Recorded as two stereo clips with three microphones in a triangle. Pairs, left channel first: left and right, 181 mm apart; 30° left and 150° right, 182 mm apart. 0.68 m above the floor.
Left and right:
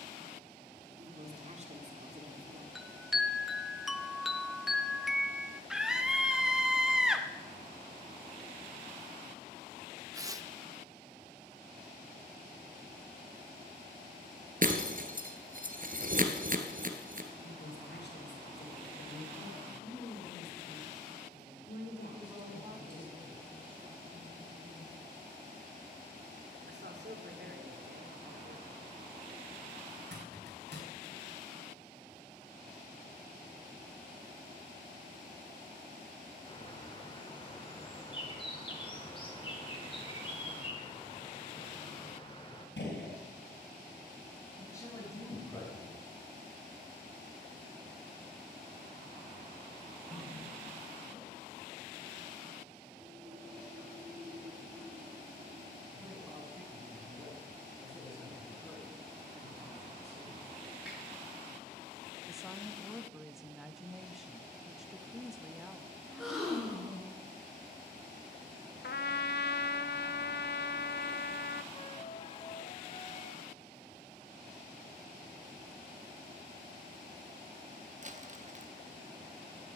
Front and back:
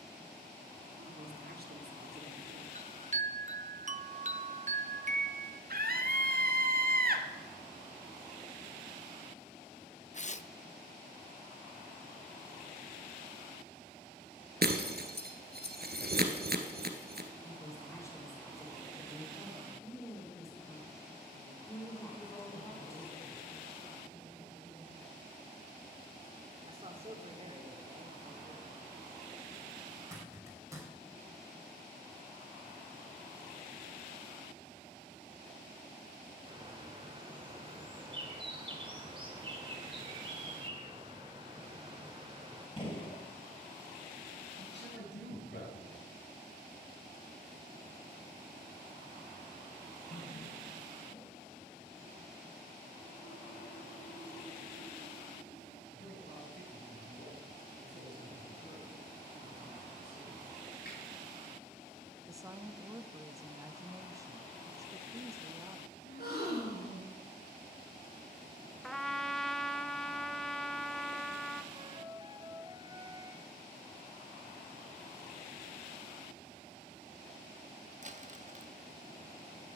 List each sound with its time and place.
0.9 s a woman speaking: 135° right, 1.9 m
2.8 s a chime: straight behind, 0.6 m
5.7 s a scream: 175° right, 1.5 m
10.1 s tearing paper: 20° right, 0.5 m
14.6 s breaking glass: 125° right, 1.4 m
17.3 s a woman speaking: 105° left, 3 m
22.1 s a woman speaking: 30° right, 6.5 m
26.7 s a man speaking: 95° right, 1.9 m
29.9 s a zipper: 75° right, 4 m
36.5 s a bird: 150° left, 2 m
42.8 s a gunshot: 90° left, 3.5 m
44.6 s a man speaking: 15° left, 5 m
50.1 s a running tap: 5° right, 7.5 m
55.9 s a man speaking: straight ahead, 7.5 m
60.9 s a finger snap: straight ahead, 7.5 m
62.3 s a woman speaking: 175° right, 0.6 m
66.0 s a gasp: straight ahead, 3.5 m
68.8 s a trumpet: 120° left, 0.5 m
71.7 s a flute: 150° left, 0.8 m
78.0 s crumpling: 120° right, 0.9 m